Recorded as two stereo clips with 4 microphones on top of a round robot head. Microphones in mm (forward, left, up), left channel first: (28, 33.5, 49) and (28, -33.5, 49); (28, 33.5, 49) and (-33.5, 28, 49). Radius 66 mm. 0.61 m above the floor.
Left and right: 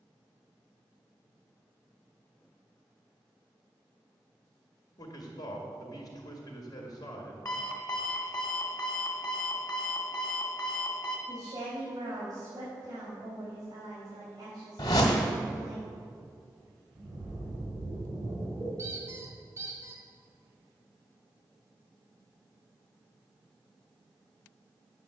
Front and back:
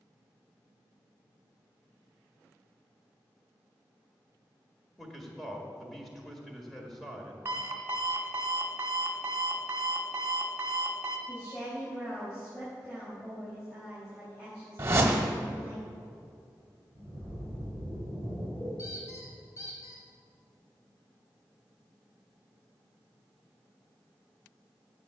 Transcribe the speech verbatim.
Quick as thought, the beast twisted his head aside. His shaggy brows swept down over his eyes like ashes in a flame.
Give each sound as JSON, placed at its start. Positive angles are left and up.
{"t": 5.0, "sound": "a man speaking", "azimuth_deg": 85, "distance_m": 1.7}
{"t": 7.5, "sound": "an alarm clock", "azimuth_deg": 140, "distance_m": 1.5}
{"t": 11.3, "sound": "a woman speaking", "azimuth_deg": -55, "distance_m": 4.0}
{"t": 14.8, "sound": "a whoosh", "azimuth_deg": 135, "distance_m": 1.4}
{"t": 16.9, "sound": "a splash", "azimuth_deg": -45, "distance_m": 3.5}
{"t": 18.8, "sound": "a squeak", "azimuth_deg": -40, "distance_m": 1.6}